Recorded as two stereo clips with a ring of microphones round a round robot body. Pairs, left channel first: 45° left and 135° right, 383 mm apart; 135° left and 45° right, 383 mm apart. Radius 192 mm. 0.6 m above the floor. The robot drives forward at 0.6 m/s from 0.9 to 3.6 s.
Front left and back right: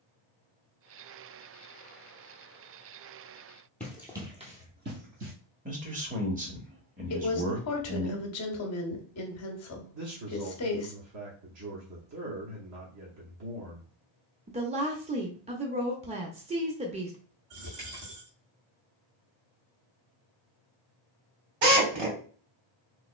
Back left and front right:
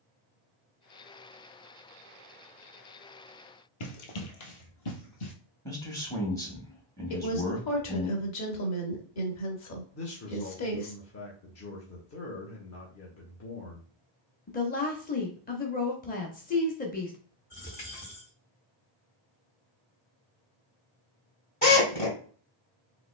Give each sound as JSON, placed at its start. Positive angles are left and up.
{"t": 3.8, "sound": "running footsteps", "azimuth_deg": 130, "distance_m": 1.0}
{"t": 5.7, "sound": "a man speaking", "azimuth_deg": -160, "distance_m": 1.0}
{"t": 7.1, "sound": "a woman speaking", "azimuth_deg": 90, "distance_m": 1.0}
{"t": 9.9, "sound": "a man speaking", "azimuth_deg": -175, "distance_m": 0.9}
{"t": 14.5, "sound": "a woman speaking", "azimuth_deg": 170, "distance_m": 0.6}
{"t": 17.5, "sound": "a dropped coin", "azimuth_deg": -175, "distance_m": 2.5}
{"t": 21.6, "sound": "a drill", "azimuth_deg": -155, "distance_m": 2.5}